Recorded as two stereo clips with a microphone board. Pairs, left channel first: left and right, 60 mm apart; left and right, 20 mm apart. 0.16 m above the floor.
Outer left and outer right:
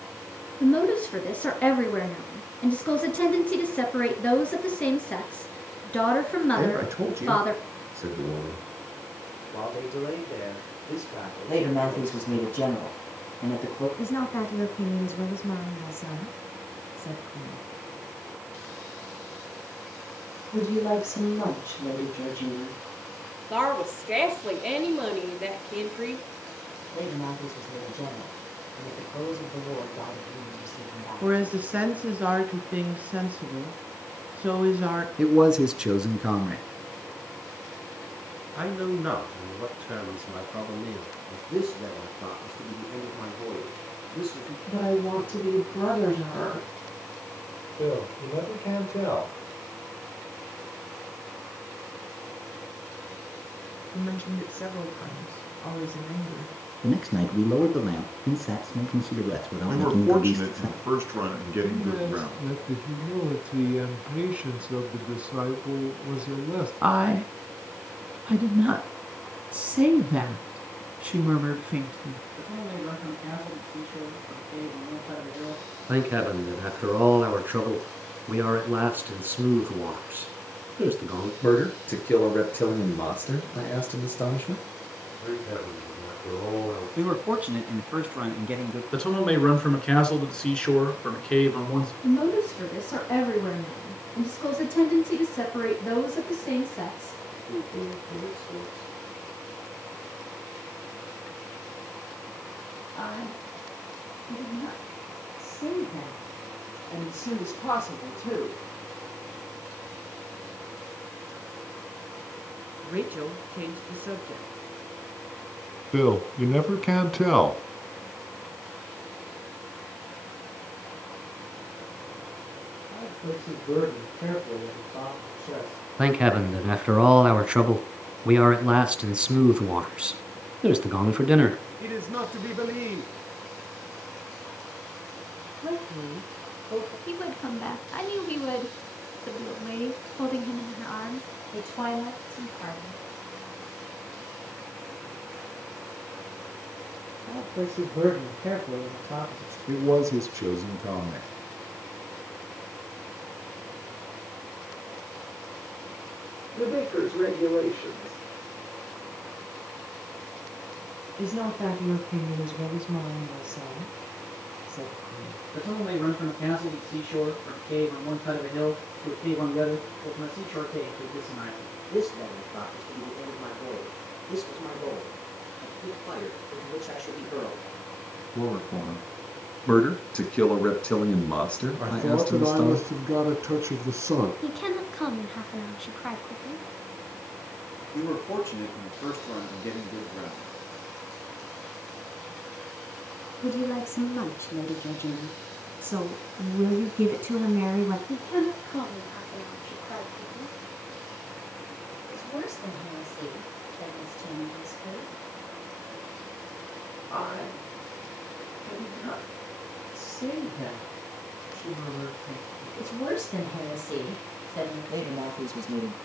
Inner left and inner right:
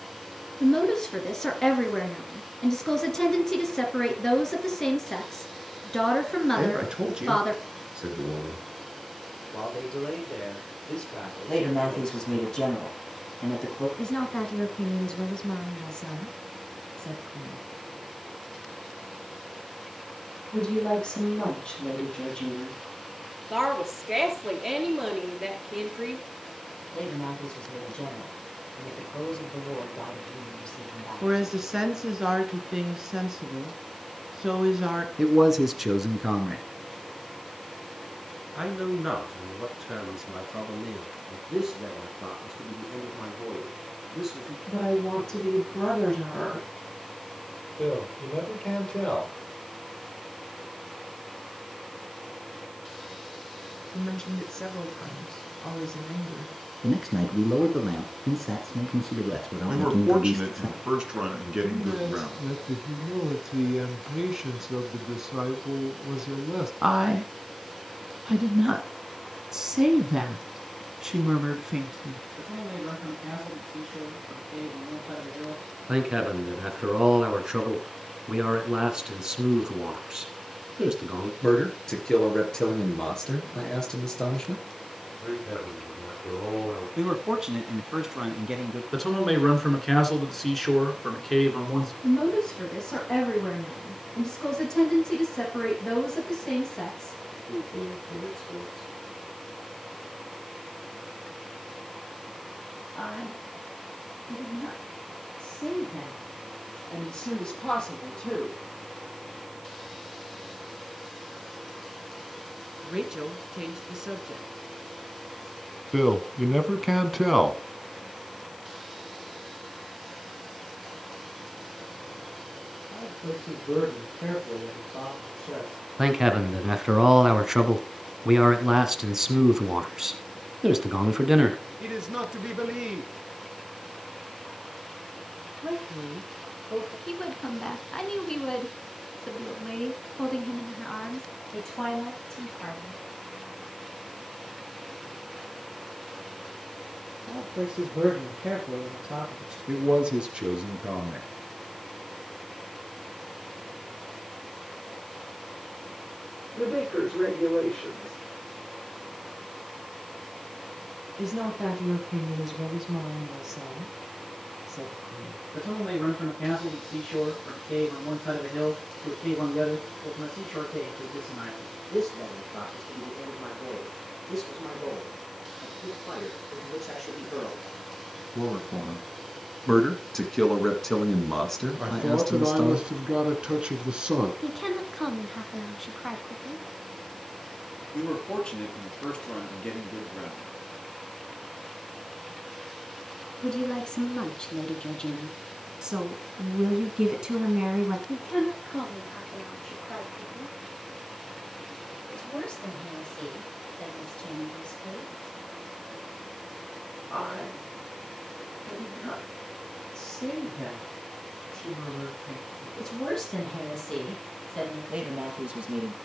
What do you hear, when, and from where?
0.6 s a woman speaking: 20° left (ahead or behind), 2.5 m
6.6 s a man speaking: 45° right (ahead or behind), 2.5 m
9.5 s a man speaking: 45° left (ahead or behind), 7 m
11.5 s a man speaking: 30° left (ahead or behind), 7 m
14.0 s a woman speaking: 40° left (ahead or behind), 1.9 m
20.5 s a woman speaking: 40° left (ahead or behind), 6 m
23.5 s a woman speaking: 15° right (ahead or behind), 3 m
26.9 s a man speaking: 45° left (ahead or behind), 7 m
31.2 s a woman speaking: 25° right (ahead or behind), 1.6 m
35.2 s a man speaking: 10° right (ahead or behind), 1.5 m
38.5 s a man speaking: 20° right (ahead or behind), 2.0 m
41.5 s a man speaking: 10° right (ahead or behind), 2.5 m
44.7 s a woman speaking: 25° left (ahead or behind), 8 m
47.8 s a man speaking: 50° left (ahead or behind), 4.5 m
53.9 s a woman speaking: 25° left (ahead or behind), 2.5 m
56.8 s a man speaking: centre (ahead or behind), 1.6 m
59.7 s a man speaking: 40° right (ahead or behind), 2 m
61.6 s a man speaking: 20° right (ahead or behind), 1.3 m
66.8 s a woman speaking: 20° right (ahead or behind), 1.1 m
72.4 s a man speaking: 20° right (ahead or behind), 2.5 m
75.9 s a man speaking: 35° right (ahead or behind), 2 m
81.4 s a man speaking: 30° left (ahead or behind), 3 m
85.2 s a man speaking: 45° left (ahead or behind), 6 m
87.0 s a man speaking: 20° right (ahead or behind), 1.1 m
88.9 s a man speaking: 15° left (ahead or behind), 2 m
92.0 s a woman speaking: 30° left (ahead or behind), 9.5 m
97.3 s a man speaking: 20° left (ahead or behind), 10 m
103.0 s a woman speaking: 50° left (ahead or behind), 3.5 m
106.9 s a woman speaking: 35° left (ahead or behind), 5.5 m
112.8 s a woman speaking: 30° right (ahead or behind), 1.6 m
115.9 s a man speaking: centre (ahead or behind), 1.0 m
122.9 s a man speaking: 35° left (ahead or behind), 5.5 m
126.0 s a man speaking: 15° right (ahead or behind), 1.1 m
131.8 s a man speaking: 35° right (ahead or behind), 1.5 m
135.6 s a woman speaking: 50° right (ahead or behind), 3 m
137.1 s a woman speaking: 25° left (ahead or behind), 1.6 m
141.5 s a woman speaking: 25° left (ahead or behind), 9.5 m
147.3 s a man speaking: 35° right (ahead or behind), 2.5 m
149.7 s a man speaking: 55° right (ahead or behind), 3 m
156.5 s a woman speaking: 40° left (ahead or behind), 9.5 m
161.2 s a woman speaking: 15° right (ahead or behind), 3.5 m
165.5 s a man speaking: 30° left (ahead or behind), 9 m
171.9 s a man speaking: 5° right (ahead or behind), 4.5 m
178.3 s a man speaking: 30° left (ahead or behind), 1.7 m
179.7 s a man speaking: 20° left (ahead or behind), 1.8 m
181.8 s a man speaking: 50° right (ahead or behind), 1.6 m
184.4 s a woman speaking: 5° left (ahead or behind), 1.4 m
187.9 s a man speaking: 45° left (ahead or behind), 3.5 m
193.4 s a woman speaking: 45° left (ahead or behind), 1.8 m
195.8 s a woman speaking: 35° right (ahead or behind), 1.5 m
198.1 s a woman speaking: 30° left (ahead or behind), 8.5 m
202.1 s a woman speaking: 45° left (ahead or behind), 7 m
207.1 s a woman speaking: 35° left (ahead or behind), 9 m
212.8 s a woman speaking: 30° left (ahead or behind), 6 m
214.9 s a man speaking: 75° right (ahead or behind), 4 m